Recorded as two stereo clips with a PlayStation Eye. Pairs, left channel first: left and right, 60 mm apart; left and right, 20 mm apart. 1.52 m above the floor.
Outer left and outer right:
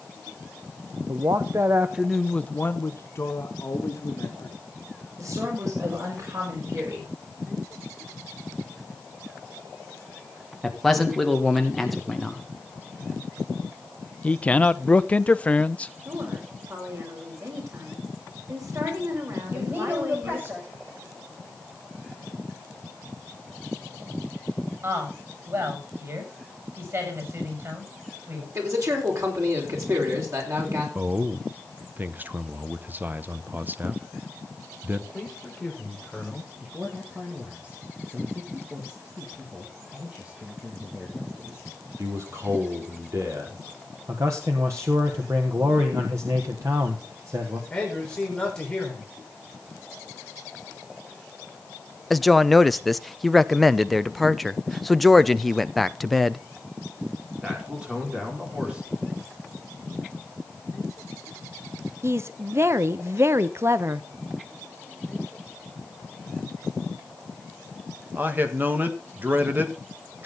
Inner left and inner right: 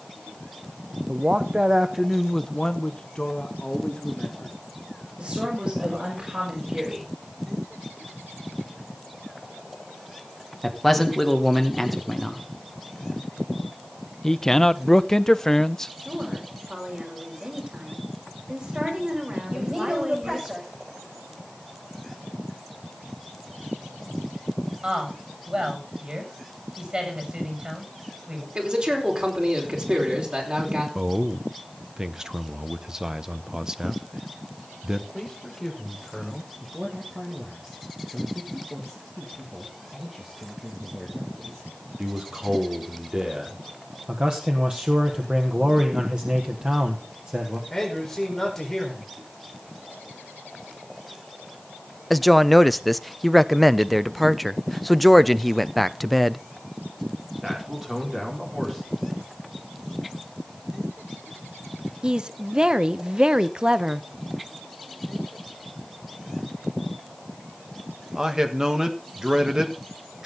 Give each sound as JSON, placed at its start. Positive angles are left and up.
{"t": 1.1, "sound": "a man speaking", "side_deg": -75, "distance_m": 1.0}
{"t": 5.2, "sound": "a woman speaking", "side_deg": -65, "distance_m": 4.5}
{"t": 10.6, "sound": "a man speaking", "side_deg": 5, "distance_m": 1.9}
{"t": 14.2, "sound": "a man speaking", "side_deg": 20, "distance_m": 0.6}
{"t": 16.1, "sound": "a woman speaking", "side_deg": -65, "distance_m": 6.0}
{"t": 19.5, "sound": "a woman speaking", "side_deg": -30, "distance_m": 6.5}
{"t": 24.8, "sound": "a woman speaking", "side_deg": -55, "distance_m": 7.5}
{"t": 28.6, "sound": "a man speaking", "side_deg": -60, "distance_m": 5.0}
{"t": 30.9, "sound": "a man speaking", "side_deg": -30, "distance_m": 0.8}
{"t": 35.1, "sound": "a man speaking", "side_deg": 10, "distance_m": 4.5}
{"t": 36.6, "sound": "a man speaking", "side_deg": -20, "distance_m": 2.5}
{"t": 42.0, "sound": "a man speaking", "side_deg": -50, "distance_m": 3.5}
{"t": 44.1, "sound": "a man speaking", "side_deg": -60, "distance_m": 1.3}
{"t": 47.7, "sound": "a man speaking", "side_deg": 15, "distance_m": 4.5}
{"t": 52.1, "sound": "a woman speaking", "side_deg": 0, "distance_m": 0.5}
{"t": 57.4, "sound": "a man speaking", "side_deg": -15, "distance_m": 5.0}
{"t": 62.0, "sound": "a woman speaking", "side_deg": -45, "distance_m": 0.7}
{"t": 68.2, "sound": "a man speaking", "side_deg": -30, "distance_m": 1.6}